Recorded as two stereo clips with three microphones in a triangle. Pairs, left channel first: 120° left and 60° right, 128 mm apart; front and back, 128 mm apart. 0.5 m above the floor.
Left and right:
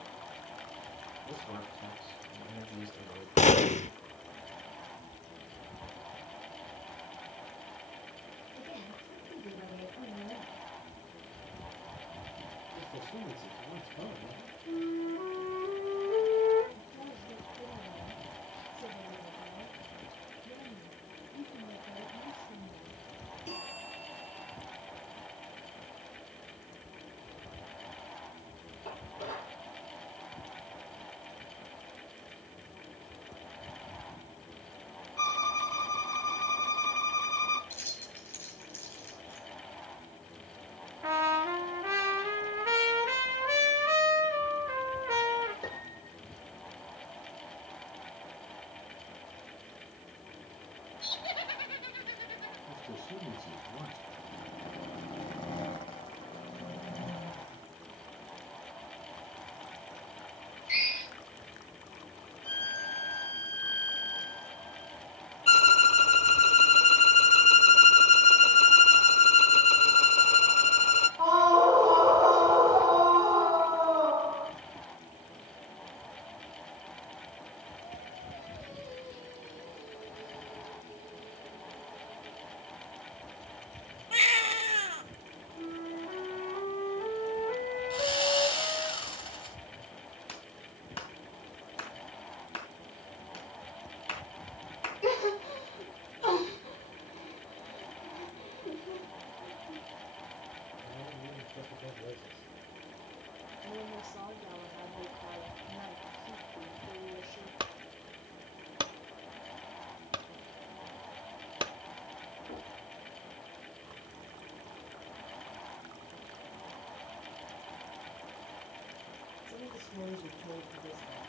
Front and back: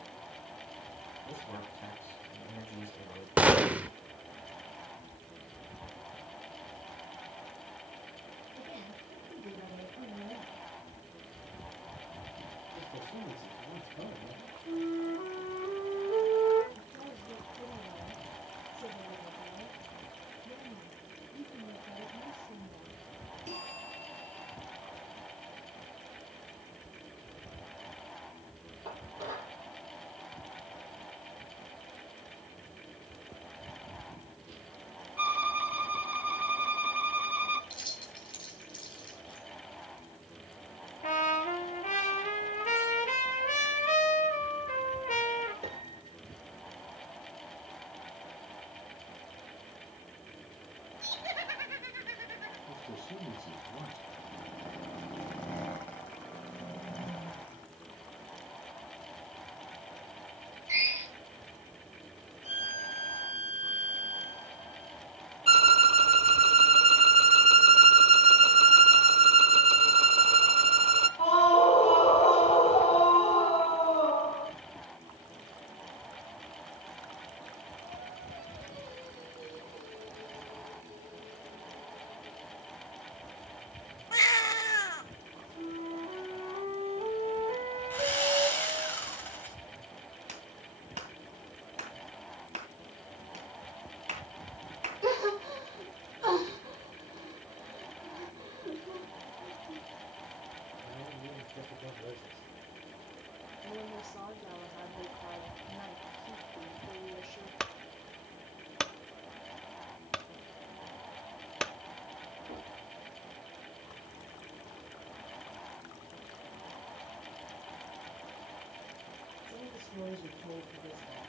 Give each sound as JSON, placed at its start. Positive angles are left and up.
{"t": 1.2, "sound": "a man speaking", "azimuth_deg": 70, "distance_m": 4.0}
{"t": 3.4, "sound": "a gunshot", "azimuth_deg": 100, "distance_m": 0.6}
{"t": 8.6, "sound": "a woman speaking", "azimuth_deg": 140, "distance_m": 5.5}
{"t": 12.8, "sound": "a man speaking", "azimuth_deg": 110, "distance_m": 9.0}
{"t": 14.7, "sound": "a flute", "azimuth_deg": 125, "distance_m": 6.5}
{"t": 16.8, "sound": "a woman speaking", "azimuth_deg": 105, "distance_m": 7.5}
{"t": 23.5, "sound": "a bell", "azimuth_deg": 155, "distance_m": 3.5}
{"t": 28.9, "sound": "dishes clattering", "azimuth_deg": 120, "distance_m": 9.5}
{"t": 35.2, "sound": "a violin", "azimuth_deg": 125, "distance_m": 0.7}
{"t": 37.7, "sound": "keys jangling", "azimuth_deg": 45, "distance_m": 2.0}
{"t": 41.0, "sound": "a trumpet", "azimuth_deg": 10, "distance_m": 2.0}
{"t": 45.6, "sound": "a piano", "azimuth_deg": 170, "distance_m": 0.9}
{"t": 51.0, "sound": "laughter", "azimuth_deg": 125, "distance_m": 1.0}
{"t": 52.7, "sound": "a man speaking", "azimuth_deg": 60, "distance_m": 5.0}
{"t": 54.2, "sound": "a zipper", "azimuth_deg": 75, "distance_m": 3.0}
{"t": 60.7, "sound": "a drill", "azimuth_deg": 110, "distance_m": 5.0}
{"t": 62.4, "sound": "a violin", "azimuth_deg": -160, "distance_m": 1.5}
{"t": 65.5, "sound": "a violin", "azimuth_deg": 145, "distance_m": 0.5}
{"t": 71.2, "sound": "a scream", "azimuth_deg": -5, "distance_m": 2.0}
{"t": 77.8, "sound": "singing", "azimuth_deg": 120, "distance_m": 9.5}
{"t": 84.1, "sound": "a baby crying", "azimuth_deg": -55, "distance_m": 0.8}
{"t": 85.5, "sound": "a flute", "azimuth_deg": 140, "distance_m": 2.5}
{"t": 87.9, "sound": "sawing", "azimuth_deg": 70, "distance_m": 2.5}
{"t": 90.3, "sound": "a clap", "azimuth_deg": 160, "distance_m": 2.5}
{"t": 95.0, "sound": "a gasp", "azimuth_deg": 125, "distance_m": 2.5}
{"t": 100.8, "sound": "a man speaking", "azimuth_deg": 115, "distance_m": 6.5}
{"t": 103.6, "sound": "a woman speaking", "azimuth_deg": -90, "distance_m": 1.5}
{"t": 107.6, "sound": "a clunk", "azimuth_deg": -85, "distance_m": 0.6}
{"t": 112.5, "sound": "knocking", "azimuth_deg": 145, "distance_m": 6.5}
{"t": 119.5, "sound": "a woman speaking", "azimuth_deg": 130, "distance_m": 5.5}